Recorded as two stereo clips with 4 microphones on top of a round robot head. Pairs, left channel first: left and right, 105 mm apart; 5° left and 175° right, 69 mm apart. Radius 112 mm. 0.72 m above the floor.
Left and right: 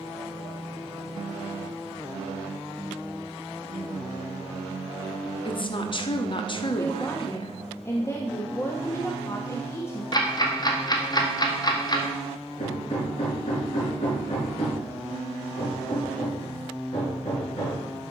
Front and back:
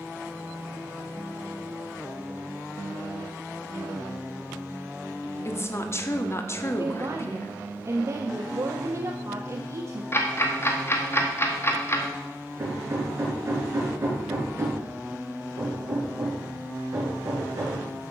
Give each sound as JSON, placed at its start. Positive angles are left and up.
{"t": 5.5, "sound": "a woman speaking", "azimuth_deg": 55, "distance_m": 1.4}
{"t": 6.8, "sound": "a woman speaking", "azimuth_deg": 150, "distance_m": 1.2}
{"t": 10.1, "sound": "ticking", "azimuth_deg": 50, "distance_m": 1.8}
{"t": 12.6, "sound": "hammering", "azimuth_deg": 130, "distance_m": 5.5}